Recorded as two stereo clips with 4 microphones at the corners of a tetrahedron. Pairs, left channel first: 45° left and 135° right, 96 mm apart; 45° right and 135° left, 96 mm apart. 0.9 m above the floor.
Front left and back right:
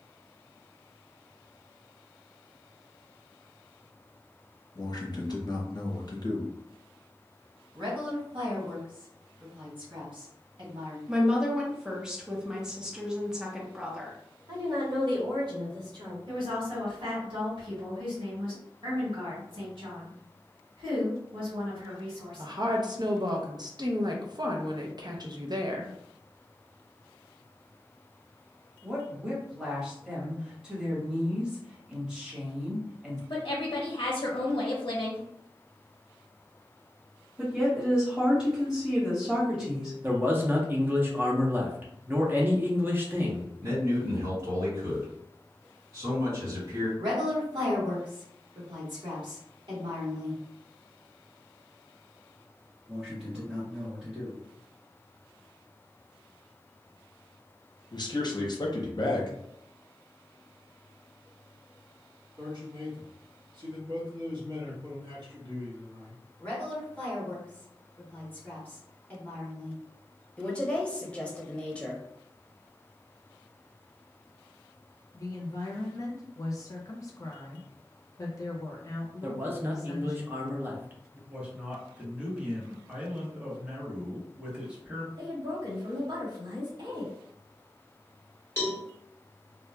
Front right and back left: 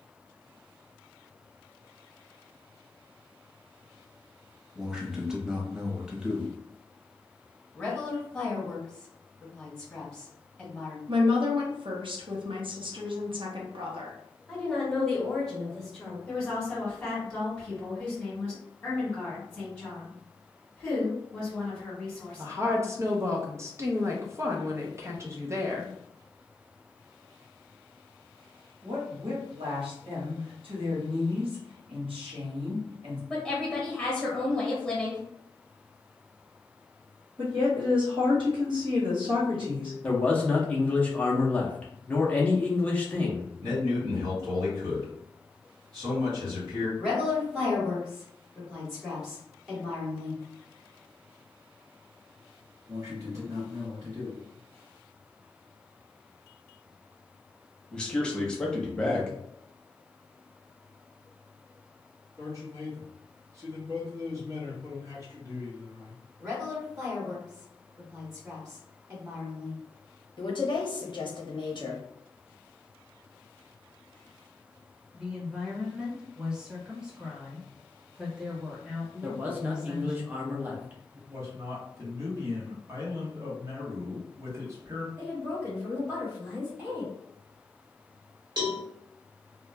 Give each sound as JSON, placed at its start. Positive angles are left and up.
{"t": 4.8, "sound": "a man speaking", "azimuth_deg": 55, "distance_m": 0.7}
{"t": 7.8, "sound": "a woman speaking", "azimuth_deg": -130, "distance_m": 1.5}
{"t": 11.1, "sound": "a woman speaking", "azimuth_deg": 145, "distance_m": 0.7}
{"t": 14.5, "sound": "a woman speaking", "azimuth_deg": -130, "distance_m": 1.2}
{"t": 16.3, "sound": "a woman speaking", "azimuth_deg": -120, "distance_m": 1.4}
{"t": 22.4, "sound": "a woman speaking", "azimuth_deg": -170, "distance_m": 0.6}
{"t": 28.8, "sound": "a woman speaking", "azimuth_deg": 145, "distance_m": 1.2}
{"t": 33.3, "sound": "a woman speaking", "azimuth_deg": 40, "distance_m": 0.6}
{"t": 37.4, "sound": "a woman speaking", "azimuth_deg": 150, "distance_m": 1.4}
{"t": 40.0, "sound": "a man speaking", "azimuth_deg": -105, "distance_m": 0.6}
{"t": 43.6, "sound": "a man speaking", "azimuth_deg": 175, "distance_m": 1.6}
{"t": 47.0, "sound": "a woman speaking", "azimuth_deg": -140, "distance_m": 1.2}
{"t": 52.9, "sound": "a man speaking", "azimuth_deg": 150, "distance_m": 0.9}
{"t": 57.9, "sound": "a man speaking", "azimuth_deg": 35, "distance_m": 0.6}
{"t": 62.4, "sound": "a man speaking", "azimuth_deg": -170, "distance_m": 1.3}
{"t": 66.4, "sound": "a woman speaking", "azimuth_deg": 110, "distance_m": 1.1}
{"t": 70.4, "sound": "a woman speaking", "azimuth_deg": -30, "distance_m": 0.8}
{"t": 75.1, "sound": "a woman speaking", "azimuth_deg": 60, "distance_m": 0.6}
{"t": 79.2, "sound": "a man speaking", "azimuth_deg": 180, "distance_m": 0.6}
{"t": 81.3, "sound": "a man speaking", "azimuth_deg": 155, "distance_m": 0.9}
{"t": 85.2, "sound": "a woman speaking", "azimuth_deg": -165, "distance_m": 1.4}
{"t": 88.6, "sound": "a cowbell", "azimuth_deg": 100, "distance_m": 0.9}